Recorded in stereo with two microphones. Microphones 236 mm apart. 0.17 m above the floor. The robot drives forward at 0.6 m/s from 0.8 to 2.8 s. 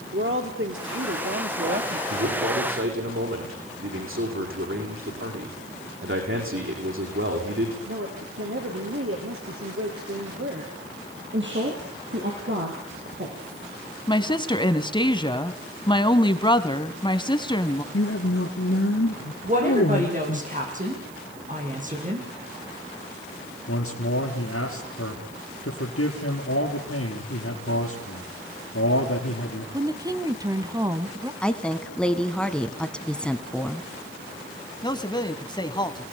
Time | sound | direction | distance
0.1 | a woman speaking | 60° right (ahead or behind) | 3.5 m
2.1 | a man speaking | 60° right (ahead or behind) | 7.5 m
7.9 | a man speaking | 70° right (ahead or behind) | 5 m
11.3 | a woman speaking | 50° right (ahead or behind) | 5 m
14.1 | a woman speaking | 20° left (ahead or behind) | 1.4 m
17.9 | a woman speaking | 65° left (ahead or behind) | 2.5 m
19.4 | a woman speaking | 35° right (ahead or behind) | 7.5 m
23.7 | a man speaking | 75° left (ahead or behind) | 4 m
29.7 | a woman speaking | 15° right (ahead or behind) | 1.2 m
31.4 | a woman speaking | 5° left (ahead or behind) | 1.5 m
34.8 | a man speaking | 15° left (ahead or behind) | 1.7 m